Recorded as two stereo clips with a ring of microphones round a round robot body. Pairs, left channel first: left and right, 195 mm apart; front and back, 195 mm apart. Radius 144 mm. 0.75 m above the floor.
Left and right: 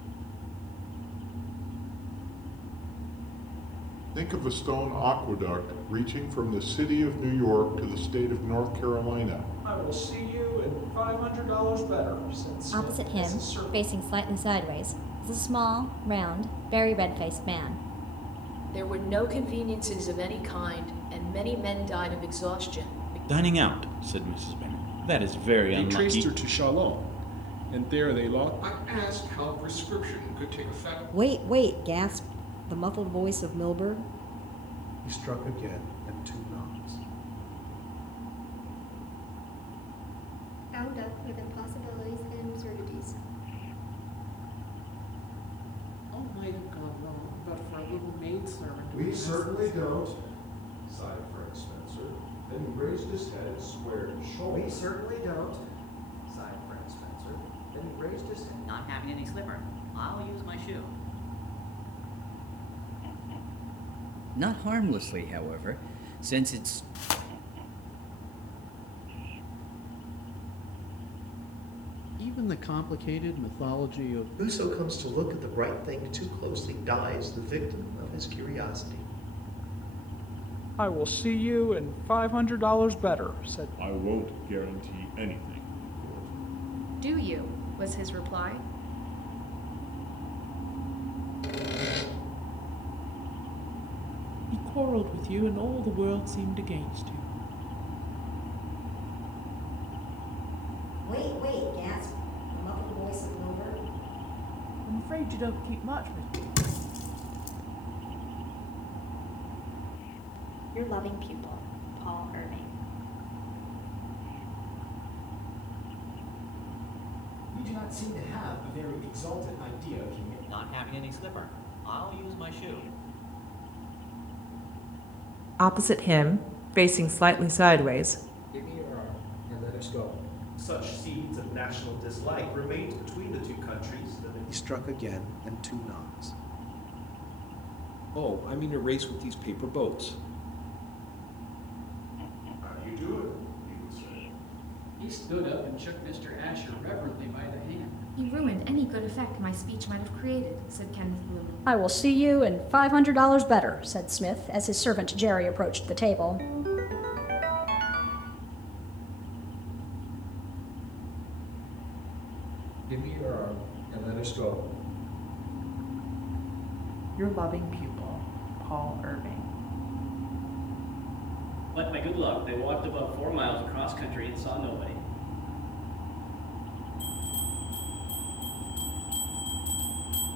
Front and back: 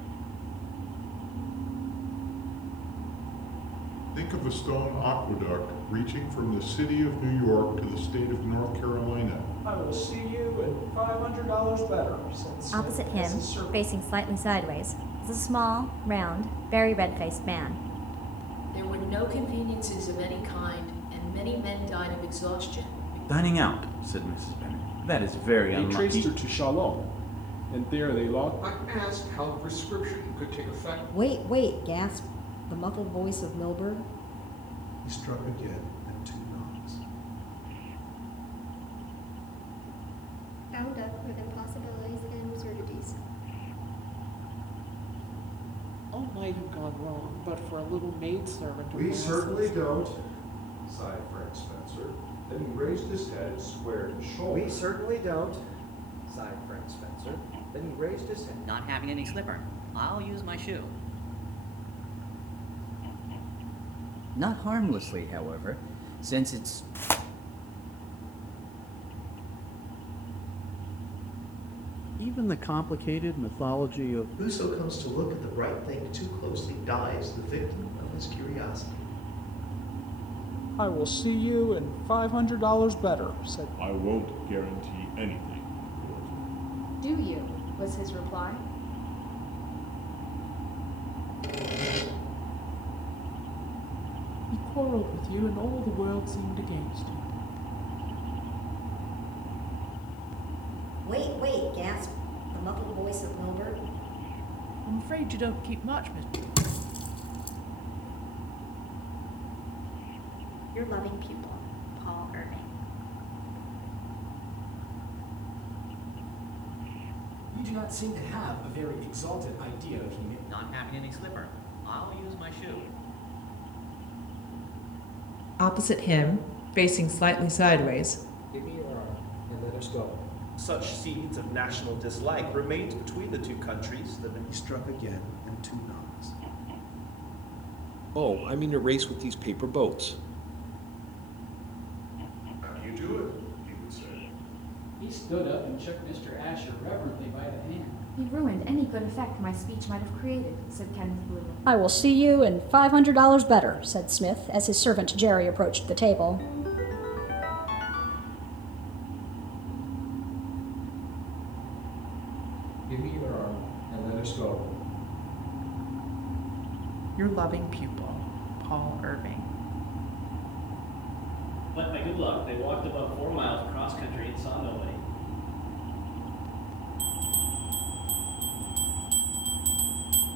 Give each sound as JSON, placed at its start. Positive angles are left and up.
{"t": 4.2, "sound": "a man speaking", "azimuth_deg": -20, "distance_m": 2.5}
{"t": 9.6, "sound": "a woman speaking", "azimuth_deg": -115, "distance_m": 4.0}
{"t": 12.7, "sound": "a woman speaking", "azimuth_deg": -115, "distance_m": 0.7}
{"t": 18.7, "sound": "a woman speaking", "azimuth_deg": 5, "distance_m": 4.0}
{"t": 23.3, "sound": "a man speaking", "azimuth_deg": -70, "distance_m": 1.0}
{"t": 25.7, "sound": "a man speaking", "azimuth_deg": -80, "distance_m": 1.4}
{"t": 28.6, "sound": "a man speaking", "azimuth_deg": -100, "distance_m": 4.5}
{"t": 31.1, "sound": "a woman speaking", "azimuth_deg": -45, "distance_m": 0.7}
{"t": 35.0, "sound": "a man speaking", "azimuth_deg": -10, "distance_m": 4.0}
{"t": 40.7, "sound": "a woman speaking", "azimuth_deg": 45, "distance_m": 2.5}
{"t": 46.1, "sound": "a woman speaking", "azimuth_deg": 125, "distance_m": 2.0}
{"t": 48.9, "sound": "a man speaking", "azimuth_deg": -145, "distance_m": 5.5}
{"t": 54.5, "sound": "a man speaking", "azimuth_deg": 125, "distance_m": 2.0}
{"t": 58.6, "sound": "a man speaking", "azimuth_deg": 135, "distance_m": 1.4}
{"t": 64.3, "sound": "a man speaking", "azimuth_deg": -110, "distance_m": 0.6}
{"t": 67.0, "sound": "tearing paper", "azimuth_deg": 80, "distance_m": 1.0}
{"t": 72.2, "sound": "a man speaking", "azimuth_deg": 80, "distance_m": 0.6}
{"t": 74.4, "sound": "a man speaking", "azimuth_deg": -50, "distance_m": 3.5}
{"t": 80.8, "sound": "a woman speaking", "azimuth_deg": 20, "distance_m": 0.6}
{"t": 83.8, "sound": "a man speaking", "azimuth_deg": -130, "distance_m": 1.0}
{"t": 87.0, "sound": "a woman speaking", "azimuth_deg": -75, "distance_m": 1.2}
{"t": 91.4, "sound": "sawing", "azimuth_deg": 50, "distance_m": 2.5}
{"t": 94.5, "sound": "a woman speaking", "azimuth_deg": -60, "distance_m": 1.1}
{"t": 101.0, "sound": "a woman speaking", "azimuth_deg": 150, "distance_m": 5.0}
{"t": 104.9, "sound": "a woman speaking", "azimuth_deg": -160, "distance_m": 0.8}
{"t": 106.3, "sound": "a crack", "azimuth_deg": 65, "distance_m": 2.0}
{"t": 110.7, "sound": "a woman speaking", "azimuth_deg": 30, "distance_m": 2.5}
{"t": 117.5, "sound": "a man speaking", "azimuth_deg": -175, "distance_m": 4.5}
{"t": 120.5, "sound": "a man speaking", "azimuth_deg": 30, "distance_m": 3.0}
{"t": 125.6, "sound": "a woman speaking", "azimuth_deg": -15, "distance_m": 0.9}
{"t": 128.5, "sound": "a man speaking", "azimuth_deg": 50, "distance_m": 2.5}
{"t": 130.6, "sound": "a man speaking", "azimuth_deg": 145, "distance_m": 4.0}
{"t": 134.5, "sound": "a man speaking", "azimuth_deg": 0, "distance_m": 1.5}
{"t": 138.2, "sound": "a man speaking", "azimuth_deg": 135, "distance_m": 1.0}
{"t": 142.6, "sound": "a man speaking", "azimuth_deg": 155, "distance_m": 8.0}
{"t": 145.0, "sound": "a man speaking", "azimuth_deg": -75, "distance_m": 6.5}
{"t": 148.2, "sound": "a woman speaking", "azimuth_deg": -100, "distance_m": 1.8}
{"t": 151.7, "sound": "a woman speaking", "azimuth_deg": 180, "distance_m": 0.6}
{"t": 156.4, "sound": "a ringtone", "azimuth_deg": -45, "distance_m": 1.1}
{"t": 162.9, "sound": "a man speaking", "azimuth_deg": -85, "distance_m": 8.5}
{"t": 167.2, "sound": "a woman speaking", "azimuth_deg": -170, "distance_m": 1.1}
{"t": 171.7, "sound": "a man speaking", "azimuth_deg": -65, "distance_m": 6.5}
{"t": 177.0, "sound": "a bell", "azimuth_deg": 175, "distance_m": 6.5}